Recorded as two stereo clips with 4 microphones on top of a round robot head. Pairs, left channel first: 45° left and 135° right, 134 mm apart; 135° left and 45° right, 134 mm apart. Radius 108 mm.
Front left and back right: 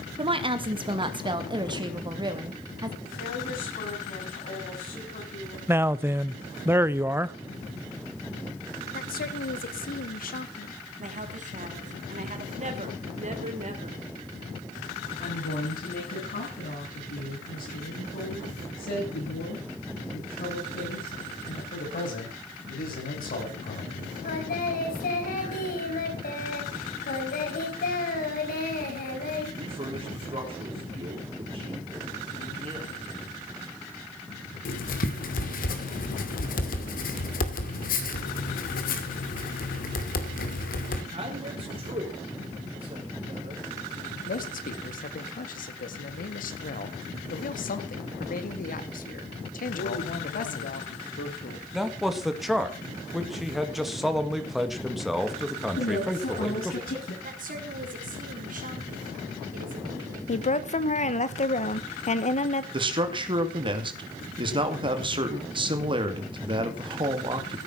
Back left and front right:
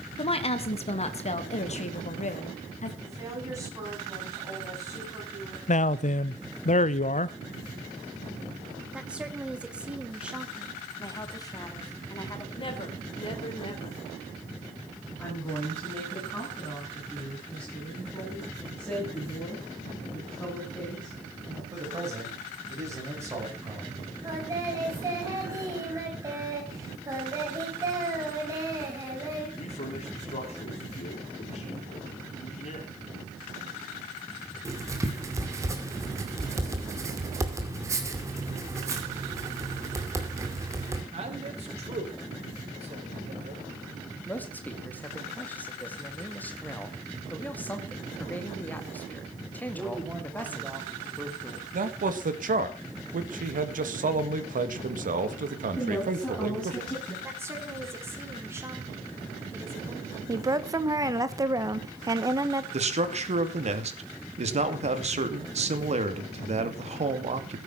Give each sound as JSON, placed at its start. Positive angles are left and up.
{"t": 0.2, "sound": "a woman speaking", "azimuth_deg": 180, "distance_m": 1.6}
{"t": 3.0, "sound": "a woman speaking", "azimuth_deg": 25, "distance_m": 9.0}
{"t": 5.7, "sound": "a man speaking", "azimuth_deg": 155, "distance_m": 0.6}
{"t": 8.9, "sound": "a woman speaking", "azimuth_deg": 40, "distance_m": 1.7}
{"t": 11.0, "sound": "a woman speaking", "azimuth_deg": -160, "distance_m": 3.0}
{"t": 12.6, "sound": "a woman speaking", "azimuth_deg": -170, "distance_m": 3.5}
{"t": 15.2, "sound": "a woman speaking", "azimuth_deg": 55, "distance_m": 9.5}
{"t": 21.7, "sound": "a man speaking", "azimuth_deg": 25, "distance_m": 7.5}
{"t": 24.2, "sound": "singing", "azimuth_deg": 25, "distance_m": 4.5}
{"t": 29.6, "sound": "a man speaking", "azimuth_deg": 175, "distance_m": 3.5}
{"t": 34.6, "sound": "writing", "azimuth_deg": 25, "distance_m": 2.5}
{"t": 41.1, "sound": "a man speaking", "azimuth_deg": -85, "distance_m": 5.0}
{"t": 44.3, "sound": "a man speaking", "azimuth_deg": 60, "distance_m": 2.0}
{"t": 49.7, "sound": "a man speaking", "azimuth_deg": 35, "distance_m": 2.5}
{"t": 51.7, "sound": "a man speaking", "azimuth_deg": -45, "distance_m": 2.0}
{"t": 55.8, "sound": "a woman speaking", "azimuth_deg": 55, "distance_m": 9.0}
{"t": 57.2, "sound": "a woman speaking", "azimuth_deg": -115, "distance_m": 4.0}
{"t": 60.3, "sound": "a woman speaking", "azimuth_deg": 20, "distance_m": 1.1}
{"t": 62.7, "sound": "a man speaking", "azimuth_deg": -80, "distance_m": 2.5}